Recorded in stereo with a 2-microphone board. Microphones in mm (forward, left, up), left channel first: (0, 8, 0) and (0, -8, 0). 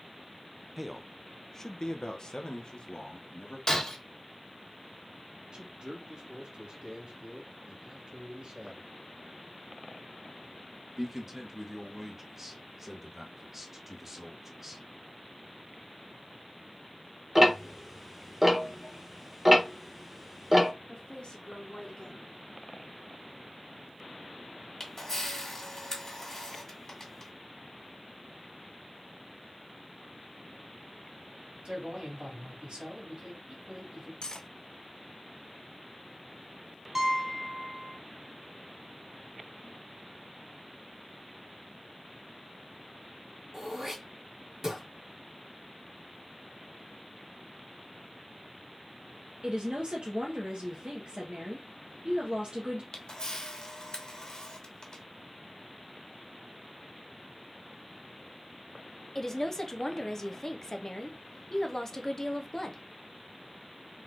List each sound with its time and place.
0.8 s a man speaking: 15° right (ahead or behind), 0.6 m; by 3.6 s 70° left (ahead or behind), 1.3 m
3.7 s breaking glass: 50° left (ahead or behind), 1.6 m
5.5 s a man speaking: 55° right (ahead or behind), 1.8 m
11.0 s a man speaking: 15° right (ahead or behind), 1.0 m
17.4 s ticking: 15° right (ahead or behind), 1.2 m
20.9 s a woman speaking: 80° left, 1.6 m
24.8 s a camera shutter: 30° left (ahead or behind), 2 m
31.6 s a man speaking: 65° right (ahead or behind), 2 m
34.2 s cutlery clinking: 60° left (ahead or behind), 0.6 m
37.0 s a piano: 20° right (ahead or behind), 1.2 m
43.5 s throat clearing: 20° right (ahead or behind), 1.6 m
49.4 s a woman speaking: 80° right, 1.1 m
52.9 s a camera shutter: 45° left (ahead or behind), 1.2 m
59.1 s a woman speaking: 30° left (ahead or behind), 0.9 m